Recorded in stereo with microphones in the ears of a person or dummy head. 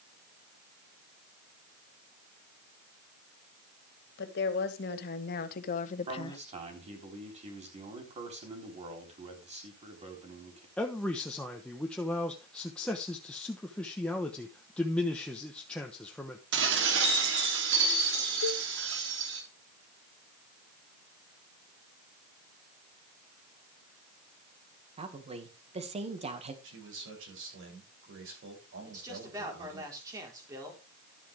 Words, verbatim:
But there was no time now to go over the From this past. time, he believed he was the only person in the world who had the secret of opening the cave. Every society which allows successes to superficiality diminishes its chances from it. Probably the same doubt had... She was such a slim, graceful, almost... It's just about our last chance, Bill.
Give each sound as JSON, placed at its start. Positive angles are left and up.
{"t": 4.2, "sound": "a woman speaking", "side_deg": 70, "distance_m": 2.0}
{"t": 6.1, "sound": "a man speaking", "side_deg": -35, "distance_m": 3.5}
{"t": 10.8, "sound": "a man speaking", "side_deg": 10, "distance_m": 1.2}
{"t": 16.5, "sound": "dishes clattering", "side_deg": -75, "distance_m": 3.0}
{"t": 18.4, "sound": "a cowbell", "side_deg": 75, "distance_m": 1.0}
{"t": 25.0, "sound": "a woman speaking", "side_deg": -35, "distance_m": 1.9}
{"t": 26.6, "sound": "a man speaking", "side_deg": -80, "distance_m": 7.5}
{"t": 28.9, "sound": "a man speaking", "side_deg": -20, "distance_m": 4.0}